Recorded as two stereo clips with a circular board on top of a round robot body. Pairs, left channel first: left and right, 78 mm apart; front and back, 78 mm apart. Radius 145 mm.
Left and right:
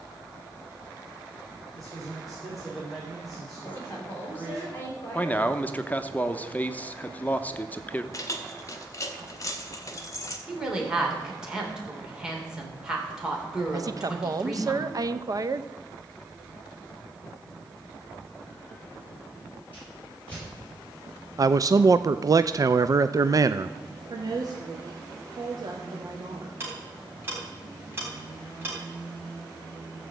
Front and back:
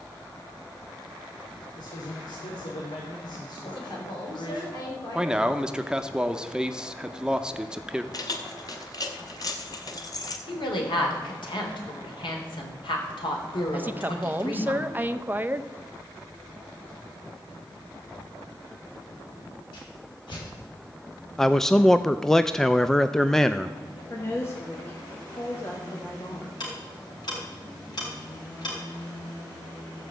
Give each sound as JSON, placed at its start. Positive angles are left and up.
{"t": 1.8, "sound": "a man speaking", "azimuth_deg": 0, "distance_m": 2.5}
{"t": 3.6, "sound": "a woman speaking", "azimuth_deg": 25, "distance_m": 4.0}
{"t": 5.2, "sound": "a man speaking", "azimuth_deg": 115, "distance_m": 0.9}
{"t": 8.1, "sound": "keys jangling", "azimuth_deg": 40, "distance_m": 1.0}
{"t": 10.5, "sound": "a woman speaking", "azimuth_deg": -10, "distance_m": 3.0}
{"t": 13.7, "sound": "a woman speaking", "azimuth_deg": -115, "distance_m": 0.8}
{"t": 19.7, "sound": "a whoosh", "azimuth_deg": 20, "distance_m": 6.5}
{"t": 21.4, "sound": "a man speaking", "azimuth_deg": -80, "distance_m": 0.5}
{"t": 24.1, "sound": "a woman speaking", "azimuth_deg": -55, "distance_m": 1.5}
{"t": 26.6, "sound": "ticking", "azimuth_deg": -25, "distance_m": 3.5}